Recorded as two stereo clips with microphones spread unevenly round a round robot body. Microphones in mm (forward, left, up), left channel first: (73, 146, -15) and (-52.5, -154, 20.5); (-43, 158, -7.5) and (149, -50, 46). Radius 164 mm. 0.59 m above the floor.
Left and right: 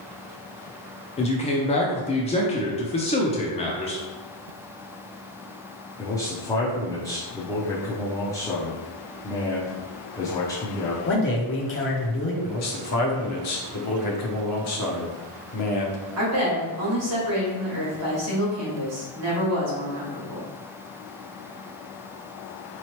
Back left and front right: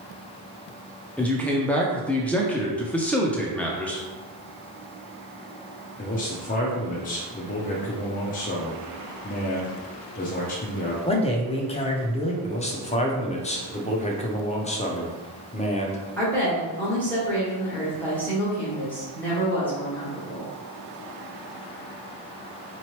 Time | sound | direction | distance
1.2 | a man speaking | 80° left | 0.6 m
6.0 | a man speaking | 135° left | 0.7 m
11.1 | a man speaking | 85° left | 0.8 m
12.4 | a man speaking | 80° left | 0.9 m
16.2 | a woman speaking | 150° right | 1.4 m